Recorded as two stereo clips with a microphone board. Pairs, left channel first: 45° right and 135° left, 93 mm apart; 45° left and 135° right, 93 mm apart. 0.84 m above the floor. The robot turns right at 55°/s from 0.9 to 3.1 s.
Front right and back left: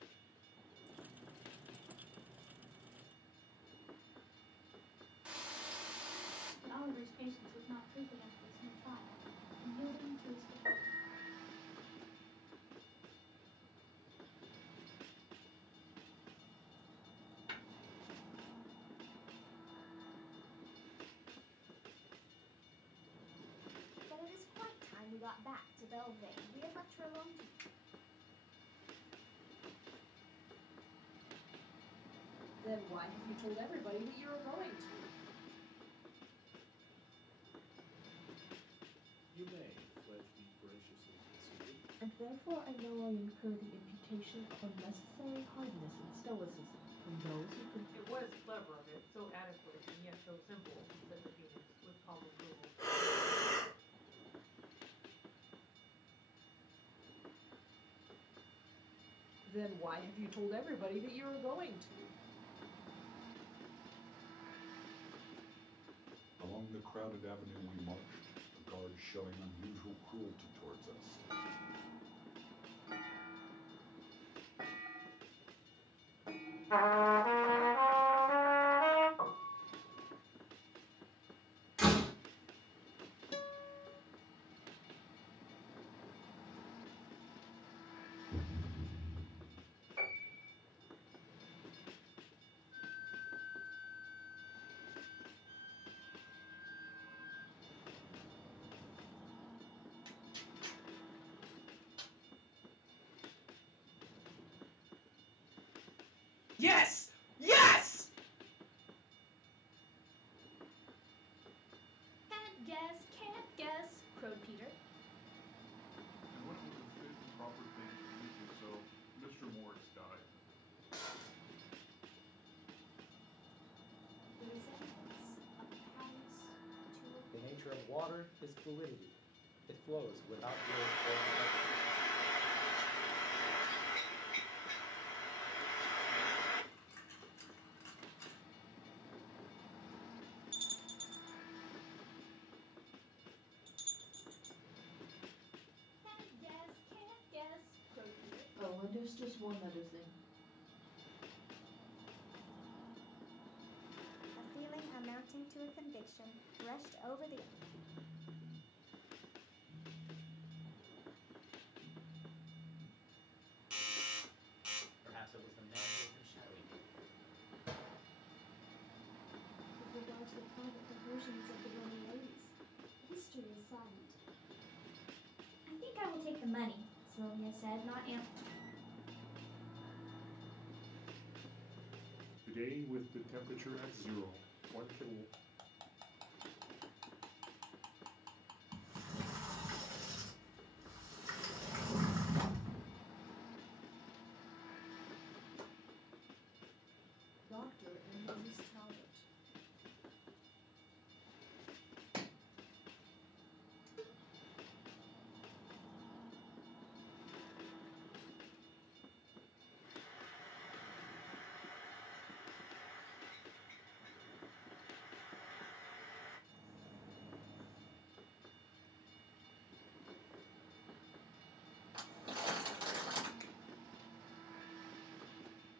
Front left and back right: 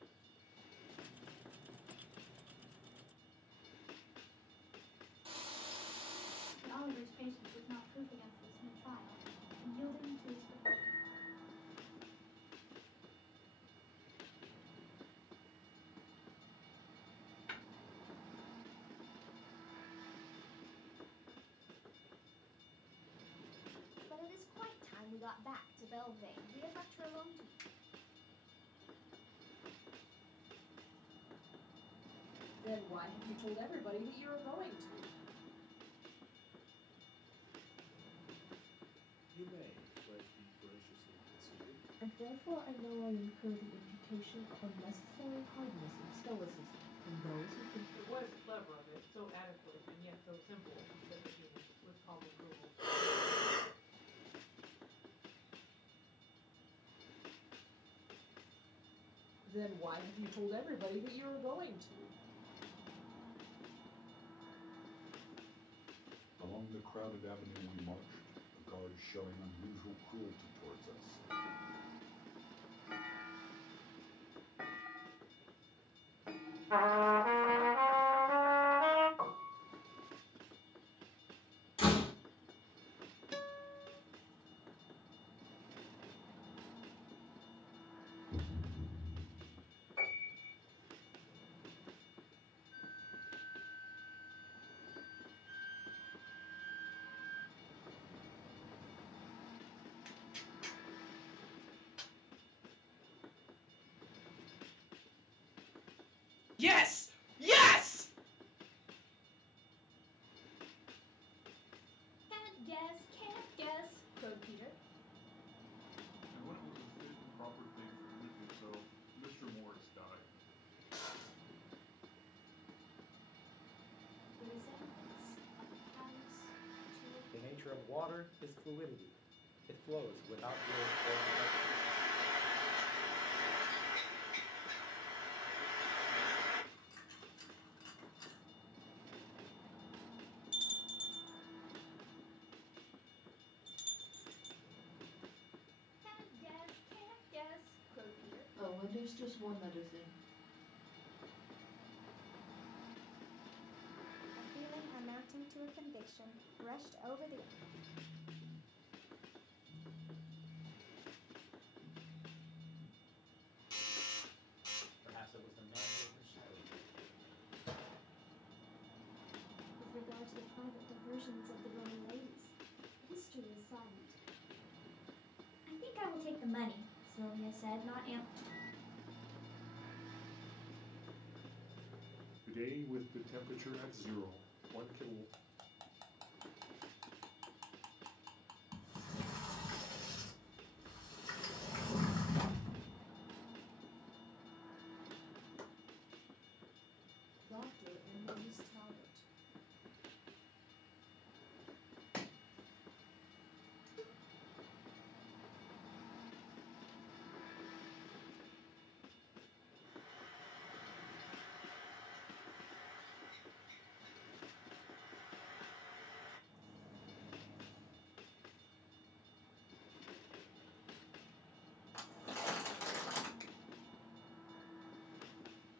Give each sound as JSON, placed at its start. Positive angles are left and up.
{"t": 5.2, "sound": "frying", "azimuth_deg": -145, "distance_m": 0.7}
{"t": 6.6, "sound": "a woman speaking", "azimuth_deg": 110, "distance_m": 2.0}
{"t": 10.7, "sound": "a piano", "azimuth_deg": 85, "distance_m": 1.9}
{"t": 17.5, "sound": "tapping", "azimuth_deg": 125, "distance_m": 2.0}
{"t": 24.1, "sound": "a woman speaking", "azimuth_deg": 105, "distance_m": 0.7}
{"t": 27.6, "sound": "a finger snap", "azimuth_deg": 15, "distance_m": 1.1}
{"t": 32.6, "sound": "a woman speaking", "azimuth_deg": 85, "distance_m": 1.9}
{"t": 39.3, "sound": "a man speaking", "azimuth_deg": 85, "distance_m": 2.0}
{"t": 42.0, "sound": "a woman speaking", "azimuth_deg": 75, "distance_m": 0.6}
{"t": 47.9, "sound": "a woman speaking", "azimuth_deg": 25, "distance_m": 1.1}
{"t": 52.8, "sound": "breathing", "azimuth_deg": 10, "distance_m": 0.7}
{"t": 59.5, "sound": "a woman speaking", "azimuth_deg": -155, "distance_m": 0.6}
{"t": 66.4, "sound": "a man speaking", "azimuth_deg": 60, "distance_m": 1.0}
{"t": 71.3, "sound": "a clunk", "azimuth_deg": 150, "distance_m": 0.8}
{"t": 76.7, "sound": "a trumpet", "azimuth_deg": -90, "distance_m": 1.0}
{"t": 79.2, "sound": "a piano", "azimuth_deg": -50, "distance_m": 1.2}
{"t": 81.8, "sound": "a door slam", "azimuth_deg": 45, "distance_m": 1.2}
{"t": 83.3, "sound": "a guitar", "azimuth_deg": -50, "distance_m": 0.5}
{"t": 88.3, "sound": "a thud", "azimuth_deg": -155, "distance_m": 0.7}
{"t": 90.0, "sound": "a piano", "azimuth_deg": 90, "distance_m": 2.0}
{"t": 92.7, "sound": "a flute", "azimuth_deg": 100, "distance_m": 2.0}
{"t": 97.6, "sound": "a microwave", "azimuth_deg": -155, "distance_m": 0.8}
{"t": 100.0, "sound": "tearing paper", "azimuth_deg": 145, "distance_m": 1.1}
{"t": 106.6, "sound": "a shout", "azimuth_deg": -50, "distance_m": 0.7}
{"t": 112.3, "sound": "a woman speaking", "azimuth_deg": 50, "distance_m": 0.7}
{"t": 116.3, "sound": "a man speaking", "azimuth_deg": 25, "distance_m": 0.8}
{"t": 120.9, "sound": "a gunshot", "azimuth_deg": 0, "distance_m": 0.8}
{"t": 124.4, "sound": "a woman speaking", "azimuth_deg": -35, "distance_m": 1.8}
{"t": 127.3, "sound": "a man speaking", "azimuth_deg": -15, "distance_m": 0.5}
{"t": 130.5, "sound": "frying", "azimuth_deg": -90, "distance_m": 1.7}
{"t": 136.7, "sound": "a dropped coin", "azimuth_deg": 10, "distance_m": 0.8}
{"t": 140.5, "sound": "a bell", "azimuth_deg": 145, "distance_m": 1.0}
{"t": 146.0, "sound": "a woman speaking", "azimuth_deg": 140, "distance_m": 0.7}
{"t": 148.6, "sound": "a woman speaking", "azimuth_deg": 140, "distance_m": 1.3}
{"t": 154.4, "sound": "a woman speaking", "azimuth_deg": -100, "distance_m": 0.5}
{"t": 157.5, "sound": "a phone buzzing", "azimuth_deg": 130, "distance_m": 2.0}
{"t": 163.7, "sound": "a doorbell", "azimuth_deg": 60, "distance_m": 2.0}
{"t": 165.0, "sound": "a man speaking", "azimuth_deg": 55, "distance_m": 1.4}
{"t": 167.7, "sound": "a gunshot", "azimuth_deg": 70, "distance_m": 1.8}
{"t": 169.8, "sound": "a woman speaking", "azimuth_deg": -30, "distance_m": 0.9}
{"t": 175.7, "sound": "a woman speaking", "azimuth_deg": 95, "distance_m": 0.9}
{"t": 178.3, "sound": "a microwave", "azimuth_deg": 70, "distance_m": 1.9}
{"t": 182.5, "sound": "a man speaking", "azimuth_deg": -175, "distance_m": 0.7}
{"t": 185.3, "sound": "cutlery clinking", "azimuth_deg": 175, "distance_m": 0.5}
{"t": 188.7, "sound": "a sliding door", "azimuth_deg": 80, "distance_m": 2.5}
{"t": 195.6, "sound": "chopping", "azimuth_deg": 160, "distance_m": 1.5}
{"t": 197.4, "sound": "a woman speaking", "azimuth_deg": -120, "distance_m": 1.0}
{"t": 202.1, "sound": "chopping", "azimuth_deg": 125, "distance_m": 2.0}
{"t": 204.0, "sound": "a cowbell", "azimuth_deg": 15, "distance_m": 1.2}
{"t": 209.8, "sound": "frying", "azimuth_deg": -105, "distance_m": 1.7}
{"t": 216.5, "sound": "a microwave", "azimuth_deg": -175, "distance_m": 0.5}
{"t": 221.9, "sound": "crumpling", "azimuth_deg": 105, "distance_m": 2.0}
{"t": 223.4, "sound": "a finger snap", "azimuth_deg": 5, "distance_m": 0.5}